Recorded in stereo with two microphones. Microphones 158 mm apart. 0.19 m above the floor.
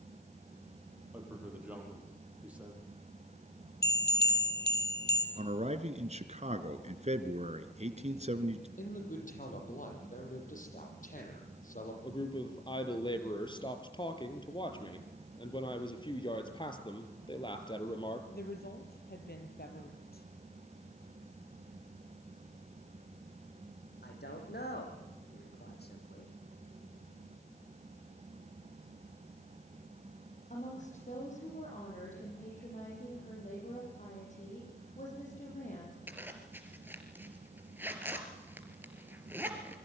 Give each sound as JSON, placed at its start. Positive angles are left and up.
{"t": 1.1, "sound": "a man speaking", "side_deg": -10, "distance_m": 7.5}
{"t": 3.8, "sound": "a bell", "side_deg": 80, "distance_m": 3.5}
{"t": 5.3, "sound": "a man speaking", "side_deg": -45, "distance_m": 2.0}
{"t": 8.8, "sound": "a man speaking", "side_deg": 55, "distance_m": 8.0}
{"t": 12.0, "sound": "a man speaking", "side_deg": 30, "distance_m": 3.5}
{"t": 18.3, "sound": "a woman speaking", "side_deg": 70, "distance_m": 4.5}
{"t": 24.0, "sound": "a man speaking", "side_deg": 80, "distance_m": 7.5}
{"t": 30.5, "sound": "a woman speaking", "side_deg": 45, "distance_m": 8.5}
{"t": 36.1, "sound": "a zipper", "side_deg": -10, "distance_m": 3.5}